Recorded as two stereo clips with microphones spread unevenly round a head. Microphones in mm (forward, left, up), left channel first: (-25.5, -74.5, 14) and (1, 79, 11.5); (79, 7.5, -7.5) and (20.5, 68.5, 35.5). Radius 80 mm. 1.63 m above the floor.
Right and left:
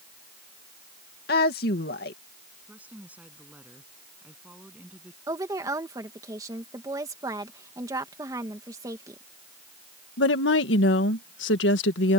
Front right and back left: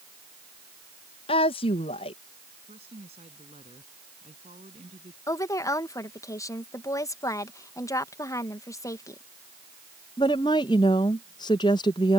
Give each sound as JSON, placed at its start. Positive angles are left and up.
{"t": 1.3, "sound": "a woman speaking", "azimuth_deg": -65}
{"t": 2.7, "sound": "a woman speaking", "azimuth_deg": 160}
{"t": 5.3, "sound": "a woman speaking", "azimuth_deg": 10}
{"t": 10.2, "sound": "a woman speaking", "azimuth_deg": -110}